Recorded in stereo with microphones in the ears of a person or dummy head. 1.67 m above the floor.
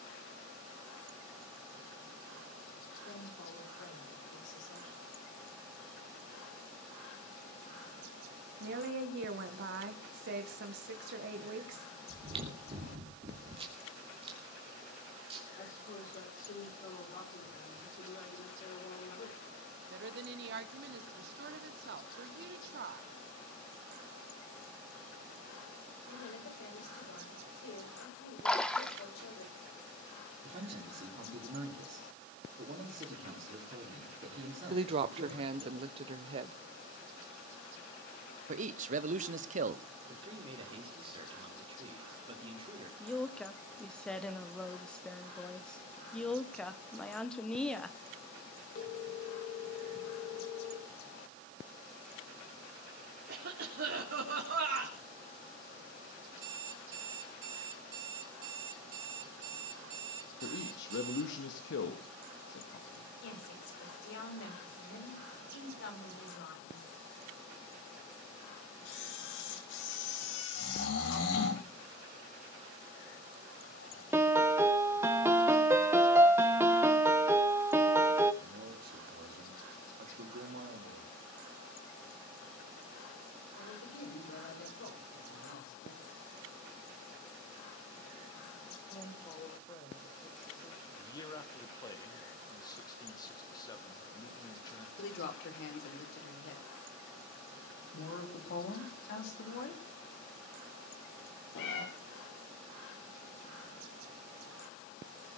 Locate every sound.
3.0 s a woman speaking: 80° left, 6 m
8.6 s a woman speaking: 60° right (ahead or behind), 1.8 m
12.1 s chewing: 30° right (ahead or behind), 3 m
15.6 s a woman speaking: 45° left (ahead or behind), 5 m
19.9 s a woman speaking: 70° right (ahead or behind), 1.9 m
26.1 s a woman speaking: 85° left, 8.5 m
28.4 s a splash: 5° left (ahead or behind), 1.5 m
30.4 s a man speaking: 35° right (ahead or behind), 4 m
34.7 s a woman speaking: 30° right (ahead or behind), 0.7 m
38.5 s a man speaking: 45° right (ahead or behind), 1.1 m
40.1 s a man speaking: 30° right (ahead or behind), 3.5 m
43.0 s a woman speaking: 5° left (ahead or behind), 1.1 m
48.8 s a phone ringing: 45° left (ahead or behind), 5.5 m
53.3 s a cough: 60° right (ahead or behind), 3.5 m
56.3 s an alarm clock: 75° right (ahead or behind), 4 m
60.4 s a man speaking: 75° left (ahead or behind), 2.5 m
63.2 s a woman speaking: 80° left, 9 m
68.8 s a camera shutter: 80° left, 3 m
70.5 s snoring: 80° left, 10 m
74.1 s a piano: 15° right (ahead or behind), 0.9 m
78.4 s a man speaking: 55° right (ahead or behind), 3.5 m
83.5 s a man speaking: 90° left, 8 m
88.9 s a woman speaking: 25° left (ahead or behind), 3 m
91.0 s a man speaking: 25° left (ahead or behind), 2 m
95.0 s a woman speaking: 75° left (ahead or behind), 5 m
97.9 s a woman speaking: 55° left (ahead or behind), 4 m
101.5 s a cat meowing: 70° left (ahead or behind), 4 m